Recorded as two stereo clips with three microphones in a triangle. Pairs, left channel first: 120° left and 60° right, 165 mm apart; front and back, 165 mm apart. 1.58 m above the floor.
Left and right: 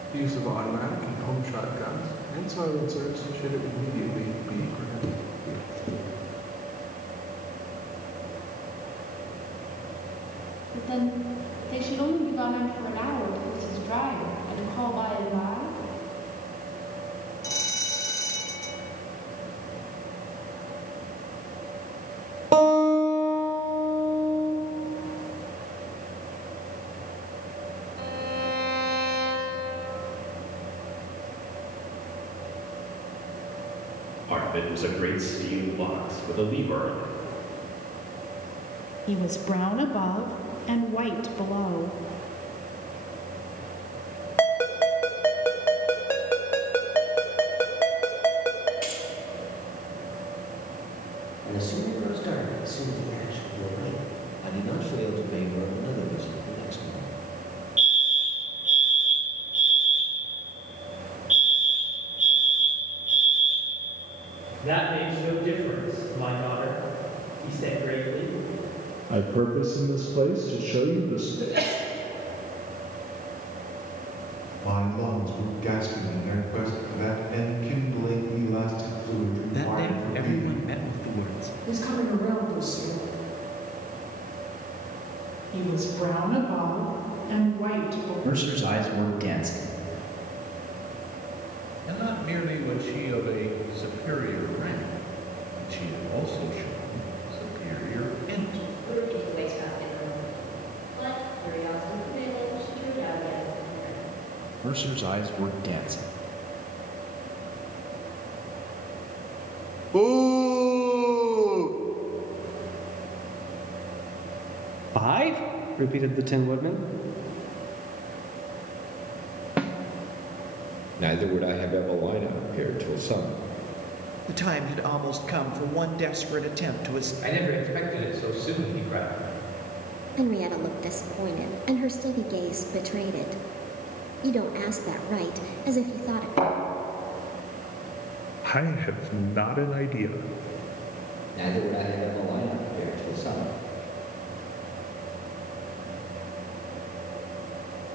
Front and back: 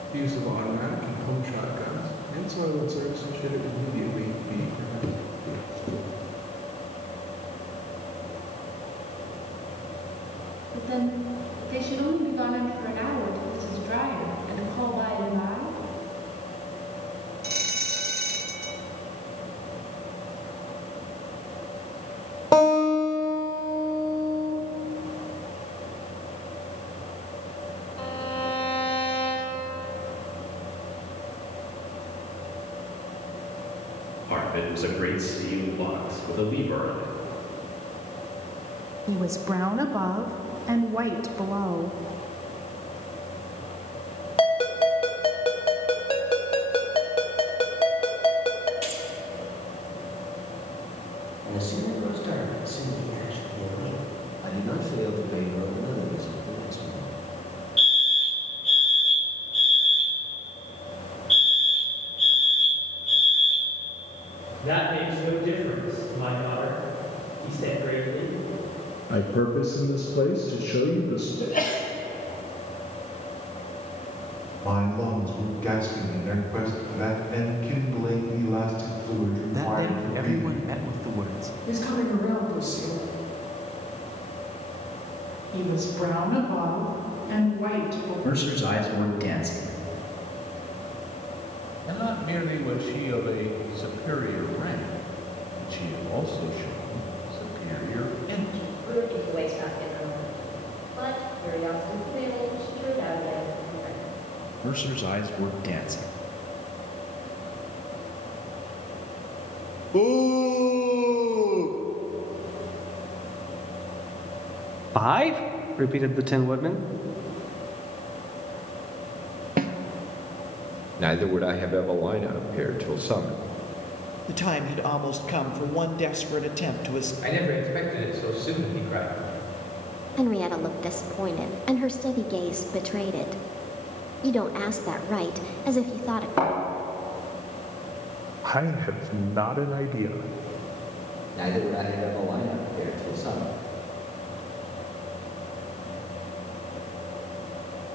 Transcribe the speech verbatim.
Use of automatic and home shotguns and silencers should immediately be prevented. But then, they should only be gone in for an hour to fix his dryer, and a call by and by. Hartman was a great steel box with a lever. He was brown above and white below. And as soon as it was dark, it seemed to catch the water. I did not fail to pay her another visit the next morning. That makes no difference, my daughter, he said gravely. I purpose in this place to show you the space. My lungs were gasping in their quest for that enkindling elastic fluid required for breathing. That day, everyone met with the words, "He's coming around, Lucille." He was brown above and white below. Mercer's eyes were dancing. And not merely was she of a superior rank, but she had also shown superior int. We were keeping waste back in her mind. But curiosity prevailed, she drew it out again. Mercer's eyes were dancing. Ooh! Five? Repeated the Tin Woodman. Neither would I have Evelina appear till summon. The time had almost come for one desperate attempt to escape. I never expected it so soon, he cried. Henrietta looked disappointed, and her steady gaze betrayed it. You don't ask that right, as if you thought it. I have not an idea. Neither would I have Evelina appear till summon.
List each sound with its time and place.
0.1 s a man speaking: 150° right, 0.9 m
4.6 s footsteps: 80° right, 1.7 m; by 6.4 s 5° left, 1.7 m
10.7 s a woman speaking: straight behind, 1.4 m
17.4 s a bell: 170° right, 0.5 m
22.5 s a guitar: 55° right, 1.6 m
28.0 s a violin: 55° right, 0.7 m
34.3 s a man speaking: 10° right, 2 m
39.1 s a woman speaking: 115° left, 0.6 m
44.4 s a ringtone: 45° left, 0.7 m
48.8 s keys jangling: 135° left, 1.2 m
51.4 s a man speaking: 55° left, 3 m
54.4 s a man speaking: 70° left, 1.5 m
57.8 s a fire alarm: 90° right, 0.9 m
64.6 s a woman speaking: 15° right, 4 m
69.1 s a man speaking: 10° right, 0.8 m
71.4 s a sneeze: 40° right, 1.1 m
74.6 s a man speaking: 80° left, 3 m
79.5 s a man speaking: 110° left, 0.7 m
81.7 s a woman speaking: 10° left, 3.5 m
85.5 s a woman speaking: 5° right, 3 m
88.2 s a man speaking: 20° right, 1.3 m
91.9 s a man speaking: 65° right, 1.2 m
98.5 s a woman speaking: 85° left, 3 m
104.6 s a man speaking: 10° right, 0.7 m
109.9 s a shout: 25° left, 0.6 m
115.0 s a man speaking: 95° right, 0.7 m
119.6 s a snare drum: 140° right, 0.5 m
121.0 s a man speaking: 95° right, 0.8 m
124.3 s a man speaking: 50° right, 0.6 m
127.2 s a man speaking: 25° right, 2 m
130.2 s a woman speaking: 85° right, 0.6 m
136.4 s a thud: 75° left, 3 m
138.4 s a man speaking: 115° left, 0.5 m
141.3 s a man speaking: 75° left, 2.5 m